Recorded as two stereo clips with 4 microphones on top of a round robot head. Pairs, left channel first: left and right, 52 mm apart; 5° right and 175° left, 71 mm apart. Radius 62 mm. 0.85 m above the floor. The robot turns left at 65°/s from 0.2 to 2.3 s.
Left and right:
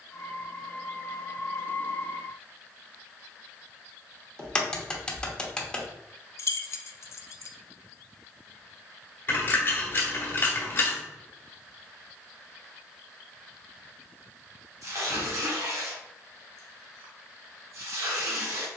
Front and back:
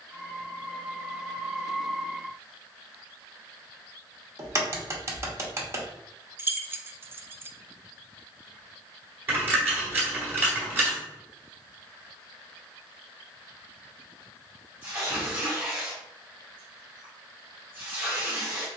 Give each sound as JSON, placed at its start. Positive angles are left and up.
{"t": 4.4, "sound": "a crack", "azimuth_deg": 155, "distance_m": 0.9}
{"t": 6.4, "sound": "keys jangling", "azimuth_deg": 120, "distance_m": 0.5}
{"t": 9.3, "sound": "a dropped coin", "azimuth_deg": 125, "distance_m": 1.0}
{"t": 14.8, "sound": "tearing paper", "azimuth_deg": -115, "distance_m": 1.2}